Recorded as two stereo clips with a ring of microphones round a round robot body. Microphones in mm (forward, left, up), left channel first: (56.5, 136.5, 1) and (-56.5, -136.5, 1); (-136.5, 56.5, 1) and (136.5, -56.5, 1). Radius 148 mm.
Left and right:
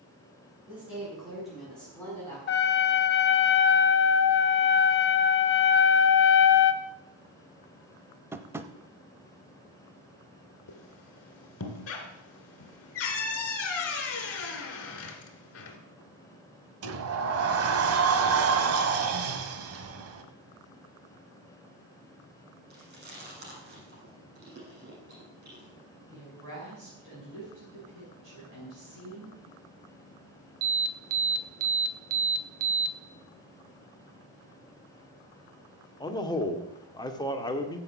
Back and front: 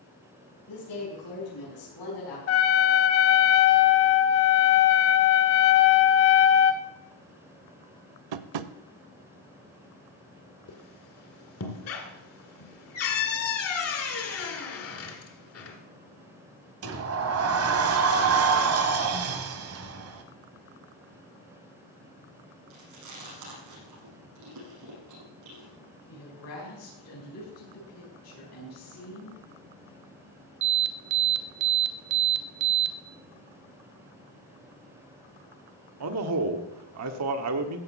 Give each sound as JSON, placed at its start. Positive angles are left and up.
{"t": 0.7, "sound": "a woman speaking", "azimuth_deg": 165, "distance_m": 5.5}
{"t": 2.5, "sound": "a trumpet", "azimuth_deg": 120, "distance_m": 1.1}
{"t": 8.3, "sound": "tapping", "azimuth_deg": -30, "distance_m": 0.7}
{"t": 10.7, "sound": "a squeak", "azimuth_deg": 115, "distance_m": 2.0}
{"t": 16.8, "sound": "a sliding door", "azimuth_deg": -70, "distance_m": 1.3}
{"t": 22.7, "sound": "chewing", "azimuth_deg": -55, "distance_m": 7.5}
{"t": 26.1, "sound": "a woman speaking", "azimuth_deg": -165, "distance_m": 5.5}
{"t": 30.6, "sound": "an alarm", "azimuth_deg": -65, "distance_m": 1.0}
{"t": 36.0, "sound": "a man speaking", "azimuth_deg": -5, "distance_m": 1.4}